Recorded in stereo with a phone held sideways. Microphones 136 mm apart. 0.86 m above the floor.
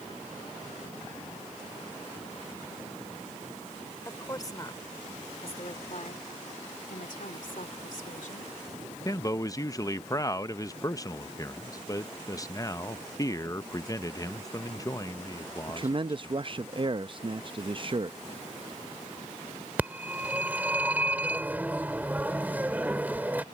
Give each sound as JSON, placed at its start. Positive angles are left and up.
{"t": 4.0, "sound": "a woman speaking", "side_deg": 20}
{"t": 9.1, "sound": "a man speaking", "side_deg": 25}
{"t": 15.7, "sound": "a man speaking", "side_deg": -40}
{"t": 19.8, "sound": "a phone ringing", "side_deg": -10}